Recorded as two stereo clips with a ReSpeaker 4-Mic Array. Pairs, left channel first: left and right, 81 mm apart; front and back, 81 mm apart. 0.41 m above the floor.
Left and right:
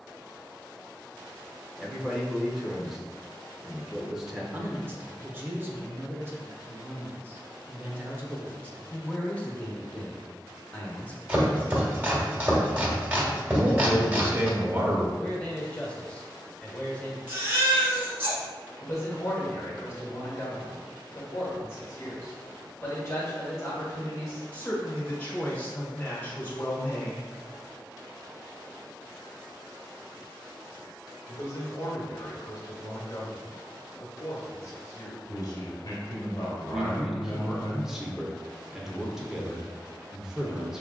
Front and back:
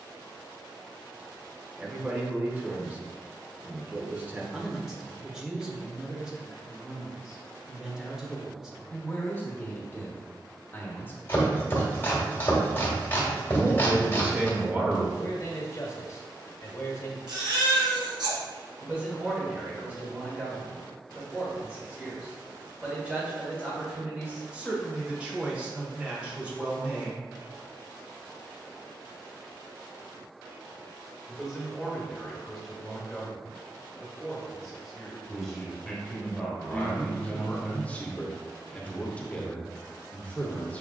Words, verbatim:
Everybody believes rose, and the guilt was ten. On the next day, the Jews made another attack on the Romans. They went out to the wall saying, "Where is the King of David?" I answered, "I won't let you stay in the water real quick." Where then is justice? And where is indignation? It was an ordinary or Zebulon government for four months, six years. But it judged of its opportunities. Certainly the choice of match was well made. It was an ordinary or Zebulon government for four months, six years. Was you thinking about rhyming more in secret and to work together in furtherance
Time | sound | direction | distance
1.8 | a man speaking | 170° right | 0.8 m
4.5 | a man speaking | 105° right | 0.9 m
8.9 | a man speaking | 35° left | 1.0 m
11.3 | chopping | 35° right | 1.2 m
13.5 | a man speaking | 125° right | 0.9 m
15.2 | a man speaking | 25° left | 1.2 m
17.3 | a baby crying | 155° right | 1.4 m
18.8 | a man speaking | 120° left | 1.7 m
24.5 | a man speaking | 125° left | 0.8 m
31.3 | a man speaking | 90° left | 1.6 m
35.3 | a man speaking | 85° left | 1.6 m
36.7 | a man speaking | 20° right | 0.7 m